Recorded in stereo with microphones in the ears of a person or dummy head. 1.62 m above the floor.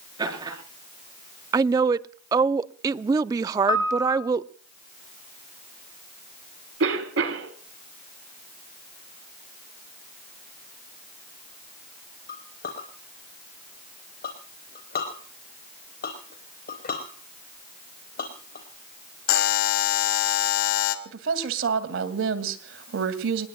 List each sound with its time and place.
0.2 s laughter: 20° right (ahead or behind), 4 m
1.5 s a woman speaking: 25° right (ahead or behind), 0.6 m
3.7 s a piano: 30° left (ahead or behind), 4.5 m
6.8 s a cough: 85° right, 3.5 m
12.3 s a clink: 60° left (ahead or behind), 4 m
19.3 s a buzzer: 75° left (ahead or behind), 2 m
21.1 s a woman speaking: 85° right, 2 m